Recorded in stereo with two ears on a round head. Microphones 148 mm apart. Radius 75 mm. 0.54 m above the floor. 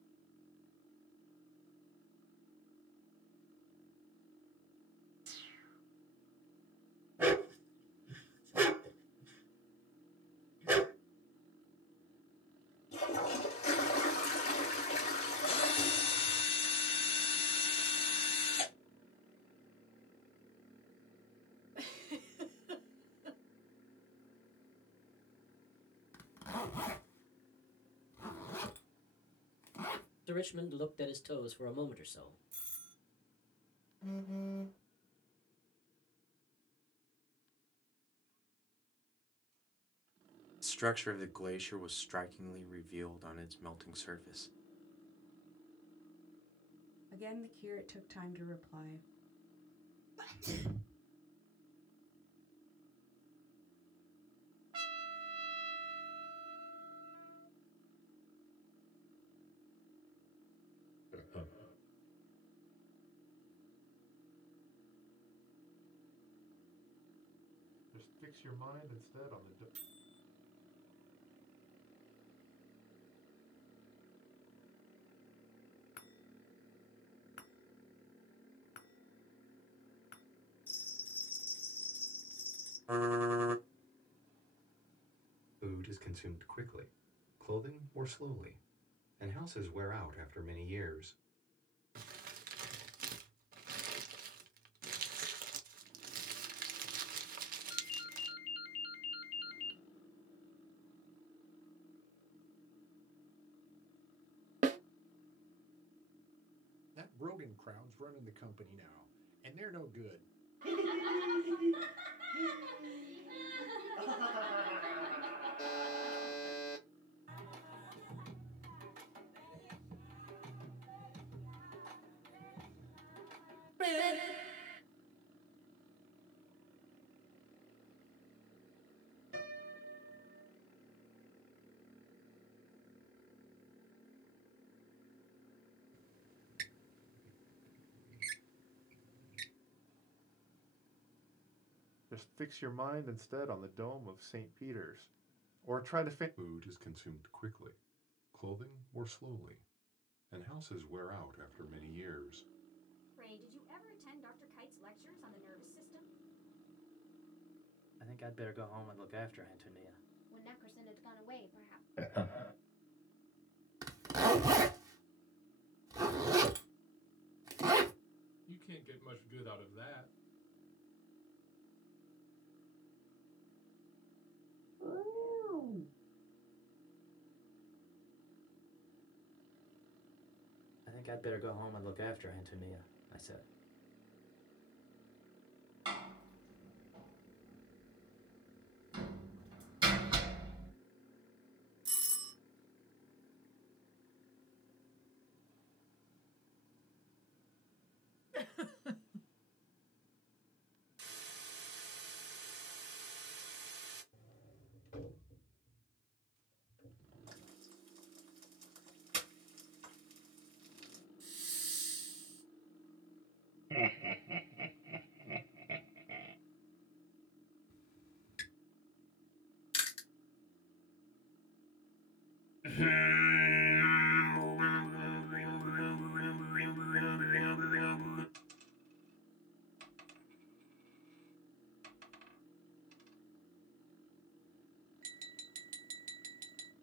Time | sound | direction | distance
5.3 | a whoosh | 80° right | 1.4 m
7.2 | a dog barking | 15° right (ahead or behind) | 0.9 m
12.9 | a toilet flushing | 45° left (ahead or behind) | 1.2 m
15.4 | a drill | 35° left (ahead or behind) | 0.8 m
21.8 | a giggle | 55° right (ahead or behind) | 1.6 m
26.1 | a zipper | 15° left (ahead or behind) | 0.6 m
30.3 | a man speaking | 55° left (ahead or behind) | 1.0 m
32.5 | a doorbell | 45° right (ahead or behind) | 2.5 m
34.0 | a phone buzzing | 5° left (ahead or behind) | 1.6 m
40.6 | a man speaking | centre (ahead or behind) | 0.8 m
47.1 | a woman speaking | 20° right (ahead or behind) | 1.6 m
50.2 | a sneeze | 20° right (ahead or behind) | 0.6 m
54.7 | a trumpet | 30° right (ahead or behind) | 1.0 m
61.1 | laughter | 45° left (ahead or behind) | 0.9 m
67.9 | a man speaking | 40° right (ahead or behind) | 2 m
69.8 | a microwave | 40° right (ahead or behind) | 1.8 m
76.0 | a chime | 70° left (ahead or behind) | 1.1 m
80.7 | a bell | 10° left (ahead or behind) | 1.0 m
82.9 | typing on a keyboard | 10° right (ahead or behind) | 0.9 m
85.6 | a man speaking | 50° right (ahead or behind) | 2.5 m
92.0 | crumpling | 55° right (ahead or behind) | 0.7 m
97.7 | a ringtone | 65° left (ahead or behind) | 0.8 m
104.6 | a snare drum | 50° right (ahead or behind) | 0.6 m
107.0 | a man speaking | 40° right (ahead or behind) | 0.9 m
110.6 | laughter | 50° right (ahead or behind) | 1.5 m
115.6 | a buzzer | 5° left (ahead or behind) | 1.9 m
117.3 | singing | 50° right (ahead or behind) | 2.5 m
123.8 | singing | 50° right (ahead or behind) | 1.0 m
129.3 | a piano | 65° right (ahead or behind) | 2 m
135.9 | a squeak | 55° right (ahead or behind) | 0.7 m
142.1 | a man speaking | 20° right (ahead or behind) | 0.6 m
146.4 | a man speaking | 35° right (ahead or behind) | 1.0 m
153.2 | a woman speaking | centre (ahead or behind) | 1.6 m
158.0 | a man speaking | 5° right (ahead or behind) | 0.8 m
160.3 | a woman speaking | 30° left (ahead or behind) | 0.9 m
162.0 | laughter | 10° left (ahead or behind) | 0.7 m
163.8 | a zipper | 20° right (ahead or behind) | 0.9 m
168.5 | a man speaking | 15° left (ahead or behind) | 1.9 m
174.8 | a cat meowing | 30° right (ahead or behind) | 1.8 m
180.9 | a man speaking | 25° left (ahead or behind) | 1.4 m
185.8 | a door slam | 30° right (ahead or behind) | 2 m
191.8 | a doorbell | 30° right (ahead or behind) | 1.8 m
198.3 | a giggle | 5° left (ahead or behind) | 0.5 m
201.0 | a hiss | 70° right (ahead or behind) | 1.5 m
204.1 | a sliding door | 50° left (ahead or behind) | 1.2 m
207.3 | frying | 40° right (ahead or behind) | 1.9 m
211.2 | a hiss | 45° right (ahead or behind) | 2.5 m
213.7 | laughter | 20° right (ahead or behind) | 0.8 m
217.7 | a squeak | 55° left (ahead or behind) | 0.9 m
219.7 | chewing | 35° left (ahead or behind) | 1.1 m
222.6 | singing | 40° left (ahead or behind) | 1.2 m
228.3 | a dropped coin | 50° right (ahead or behind) | 2.5 m
235.0 | tapping | 50° right (ahead or behind) | 0.8 m